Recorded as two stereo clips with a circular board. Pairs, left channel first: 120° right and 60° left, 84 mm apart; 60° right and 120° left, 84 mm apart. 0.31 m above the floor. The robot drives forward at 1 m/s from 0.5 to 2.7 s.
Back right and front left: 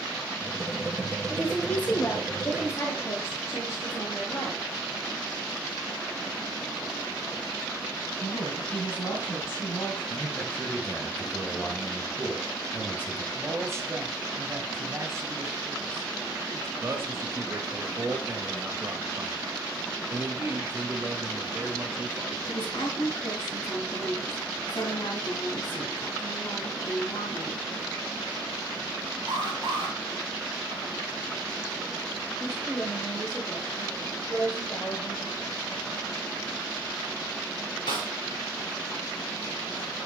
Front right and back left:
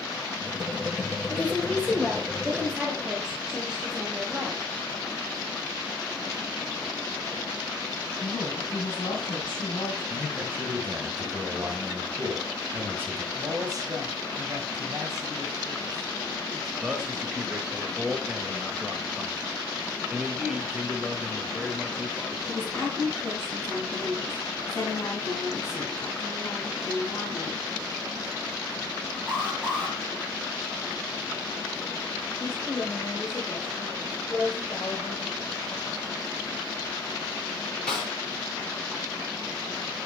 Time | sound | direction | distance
1.3 | a woman speaking | 40° right | 1.0 m
8.2 | a woman speaking | 65° right | 2.5 m
10.1 | a man speaking | straight behind | 1.9 m
13.3 | a man speaking | 105° left | 1.7 m
16.8 | a man speaking | 55° left | 1.1 m
22.5 | a woman speaking | 115° right | 4 m
29.3 | an alarm | 135° right | 5.5 m
32.4 | a woman speaking | 80° right | 1.5 m
37.9 | a snare drum | 140° right | 5.5 m